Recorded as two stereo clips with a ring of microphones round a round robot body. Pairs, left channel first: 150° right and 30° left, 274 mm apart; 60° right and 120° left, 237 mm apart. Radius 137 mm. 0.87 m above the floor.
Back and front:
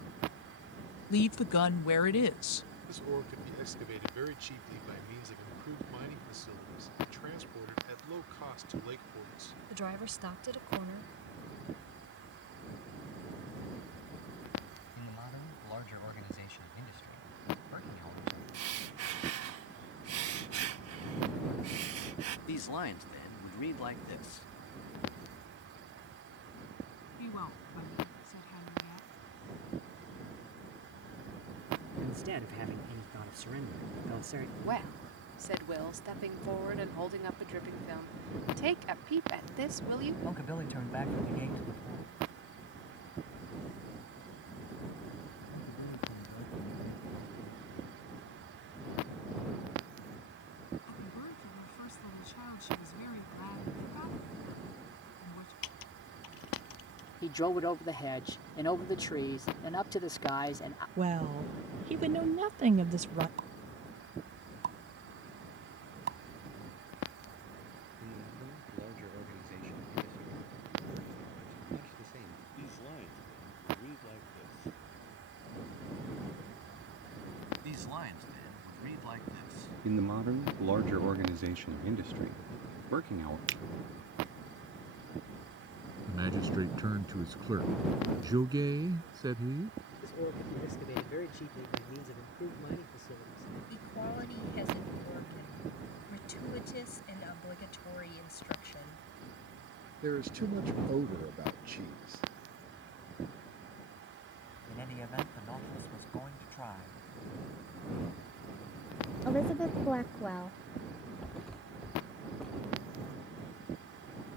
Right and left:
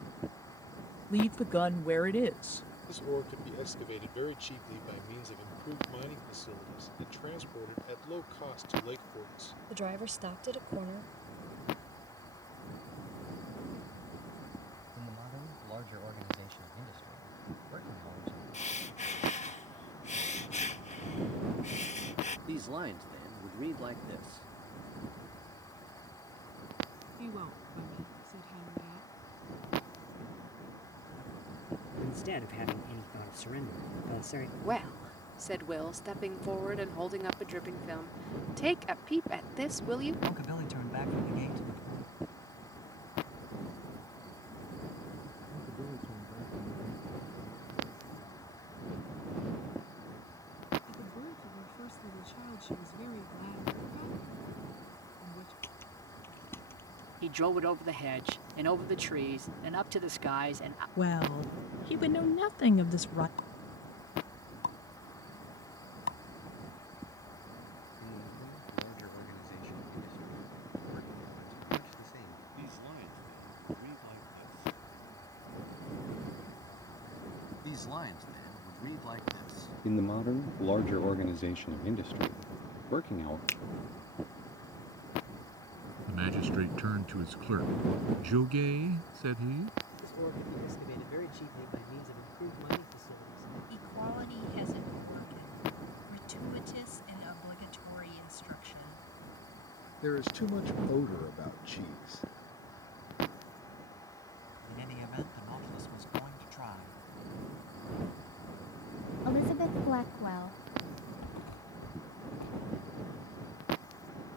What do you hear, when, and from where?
1.1 s a woman speaking: 140° right
2.9 s a man speaking: 5° left
9.7 s a woman speaking: 60° left
14.9 s a man speaking: 165° right
18.5 s breathing: straight ahead
22.5 s a man speaking: 165° right
27.2 s a woman speaking: 170° right
32.0 s a man speaking: 15° right
34.6 s a woman speaking: 30° left
40.2 s a man speaking: 65° right
45.5 s a man speaking: 155° right
50.9 s a woman speaking: 130° right
55.6 s typing on a keyboard: 140° right
57.2 s a man speaking: 135° left
61.0 s a woman speaking: 30° right
63.4 s a pop: 25° right
68.0 s a man speaking: 30° right
72.6 s a man speaking: 145° left
77.6 s a man speaking: 15° left
79.8 s a man speaking: straight ahead
83.5 s a finger snap: 15° left
86.1 s a man speaking: 105° left
90.0 s a man speaking: 95° right
93.7 s a woman speaking: 95° right
100.0 s a man speaking: 30° right
104.7 s a man speaking: 65° right
109.2 s a woman speaking: 65° right
111.2 s a thud: 60° right